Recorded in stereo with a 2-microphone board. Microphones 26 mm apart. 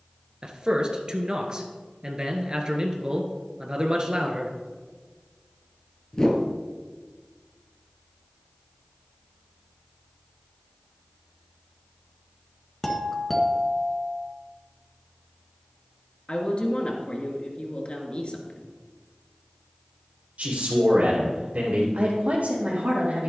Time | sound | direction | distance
0.4 | a man speaking | 30° right (ahead or behind) | 1.7 m
6.1 | a whoosh | 25° left (ahead or behind) | 1.5 m
12.8 | a doorbell | 10° left (ahead or behind) | 1.5 m
16.3 | a woman speaking | 40° left (ahead or behind) | 2 m
20.4 | a man speaking | 60° right (ahead or behind) | 3.5 m
21.9 | a woman speaking | 65° right (ahead or behind) | 4 m